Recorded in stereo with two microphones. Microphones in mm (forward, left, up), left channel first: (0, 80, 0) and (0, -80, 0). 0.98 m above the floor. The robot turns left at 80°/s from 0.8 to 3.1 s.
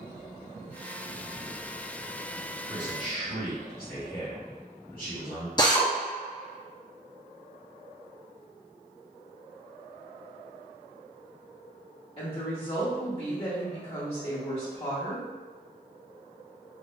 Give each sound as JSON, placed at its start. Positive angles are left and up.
{"t": 2.6, "sound": "a man speaking", "azimuth_deg": 150, "distance_m": 1.5}
{"t": 5.6, "sound": "a drill", "side_deg": 25, "distance_m": 0.7}
{"t": 12.2, "sound": "a woman speaking", "side_deg": 40, "distance_m": 1.6}